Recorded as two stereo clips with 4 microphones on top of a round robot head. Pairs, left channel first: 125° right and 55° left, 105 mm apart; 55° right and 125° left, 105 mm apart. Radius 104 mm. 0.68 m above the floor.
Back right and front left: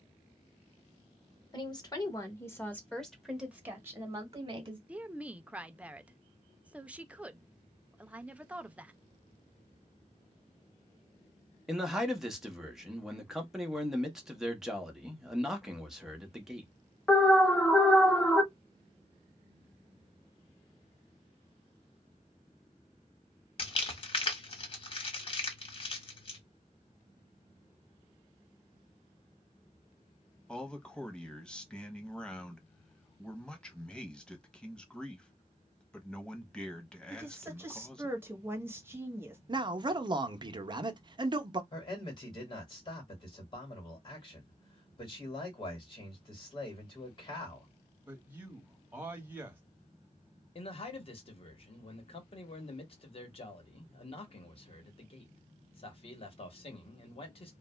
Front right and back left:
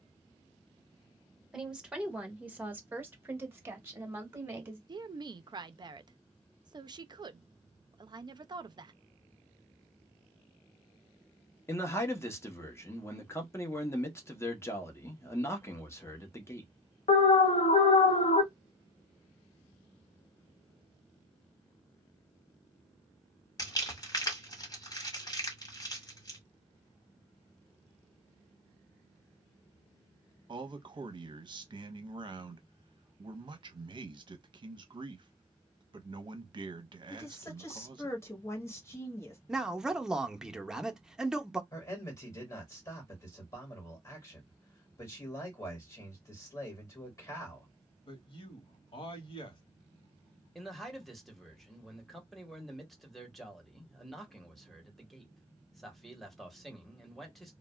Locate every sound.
1.5 s a woman speaking: 150° right, 1.4 m; by 4.8 s 70° left, 1.3 m
4.9 s a woman speaking: 125° left, 0.6 m
11.7 s a man speaking: 30° right, 1.0 m
17.1 s an alarm: 45° right, 0.6 m
23.6 s crumpling: 105° right, 1.6 m
30.5 s a man speaking: 155° left, 0.8 m
37.1 s a woman speaking: 5° right, 1.2 m
39.5 s a man speaking: 45° left, 0.7 m
41.7 s a man speaking: 100° right, 1.7 m
48.1 s a man speaking: 20° right, 1.1 m
50.5 s a man speaking: 140° right, 1.1 m